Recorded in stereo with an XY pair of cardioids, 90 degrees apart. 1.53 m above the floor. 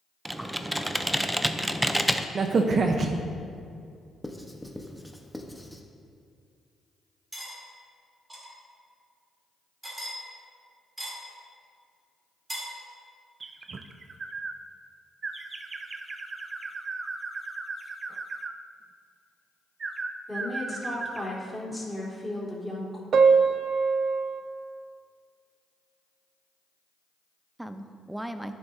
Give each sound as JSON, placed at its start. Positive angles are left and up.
{"t": 0.2, "sound": "typing on a keyboard", "azimuth_deg": -10, "distance_m": 0.6}
{"t": 2.4, "sound": "a crack", "azimuth_deg": -50, "distance_m": 0.8}
{"t": 4.2, "sound": "writing", "azimuth_deg": -5, "distance_m": 1.1}
{"t": 7.3, "sound": "cutlery clinking", "azimuth_deg": -15, "distance_m": 3.0}
{"t": 13.4, "sound": "a bird", "azimuth_deg": -40, "distance_m": 0.5}
{"t": 20.3, "sound": "a woman speaking", "azimuth_deg": 0, "distance_m": 4.0}
{"t": 23.1, "sound": "a piano", "azimuth_deg": -60, "distance_m": 0.6}
{"t": 27.6, "sound": "a woman speaking", "azimuth_deg": -10, "distance_m": 0.6}